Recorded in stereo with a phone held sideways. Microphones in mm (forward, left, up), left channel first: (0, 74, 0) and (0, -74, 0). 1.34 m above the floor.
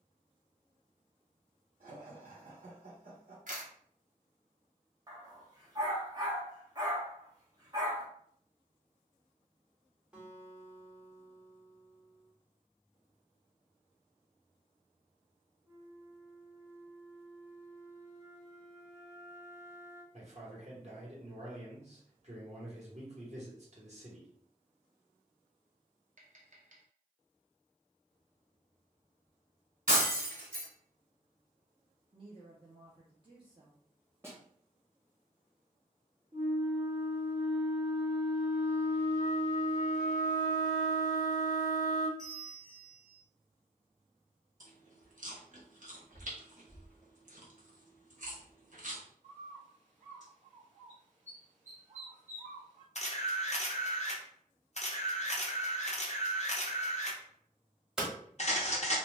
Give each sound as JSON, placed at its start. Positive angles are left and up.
{"t": 1.8, "sound": "laughter", "side_deg": -65, "distance_m": 0.9}
{"t": 3.5, "sound": "a camera shutter", "side_deg": -65, "distance_m": 1.1}
{"t": 5.1, "sound": "a dog barking", "side_deg": -25, "distance_m": 0.9}
{"t": 10.1, "sound": "a guitar", "side_deg": -5, "distance_m": 1.0}
{"t": 15.6, "sound": "a flute", "side_deg": -15, "distance_m": 0.6}
{"t": 20.1, "sound": "a man speaking", "side_deg": -50, "distance_m": 1.2}
{"t": 26.2, "sound": "tapping", "side_deg": -60, "distance_m": 0.7}
{"t": 29.9, "sound": "breaking glass", "side_deg": -65, "distance_m": 1.9}
{"t": 32.1, "sound": "a woman speaking", "side_deg": -35, "distance_m": 0.6}
{"t": 34.2, "sound": "a snare drum", "side_deg": -15, "distance_m": 1.0}
{"t": 36.3, "sound": "a flute", "side_deg": -30, "distance_m": 0.9}
{"t": 42.2, "sound": "a bell", "side_deg": -55, "distance_m": 0.9}
{"t": 44.6, "sound": "chewing", "side_deg": -60, "distance_m": 0.8}
{"t": 49.2, "sound": "a bird", "side_deg": -55, "distance_m": 1.4}
{"t": 53.0, "sound": "a camera shutter", "side_deg": 50, "distance_m": 0.6}
{"t": 58.0, "sound": "hammering", "side_deg": -5, "distance_m": 1.1}